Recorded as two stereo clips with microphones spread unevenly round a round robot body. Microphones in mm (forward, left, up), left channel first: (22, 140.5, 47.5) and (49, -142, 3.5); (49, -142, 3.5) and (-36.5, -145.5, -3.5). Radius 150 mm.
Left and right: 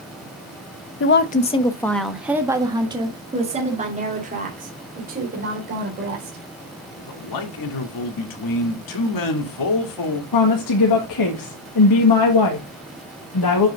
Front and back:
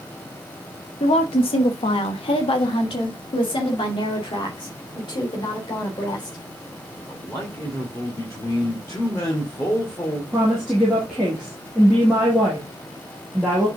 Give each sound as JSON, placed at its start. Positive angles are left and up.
{"t": 1.0, "sound": "a woman speaking", "azimuth_deg": 45, "distance_m": 0.8}
{"t": 7.0, "sound": "a man speaking", "azimuth_deg": 80, "distance_m": 2.0}
{"t": 10.3, "sound": "a woman speaking", "azimuth_deg": 95, "distance_m": 1.8}